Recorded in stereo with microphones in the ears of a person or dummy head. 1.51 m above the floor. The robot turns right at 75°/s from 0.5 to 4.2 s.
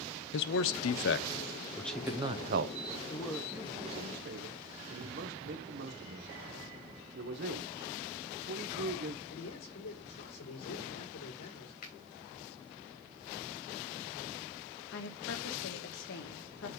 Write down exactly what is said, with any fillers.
His worst defect, which he could not help. There were a few things in his favor, but he must make the most of them. There was eight. twenty-two against the Let's commit atrocities in capital matters. I have purposely abstained from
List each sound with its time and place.
0.3 s a man speaking: 70° left, 0.8 m; by 2.8 s 120° right, 0.8 m
3.1 s a man speaking: 150° left, 1.2 m; by 9.2 s 125° right, 1.2 m
9.3 s a man speaking: 85° left, 5 m
11.8 s a finger snap: 50° left (ahead or behind), 3 m
14.9 s a woman speaking: 65° left (ahead or behind), 1.5 m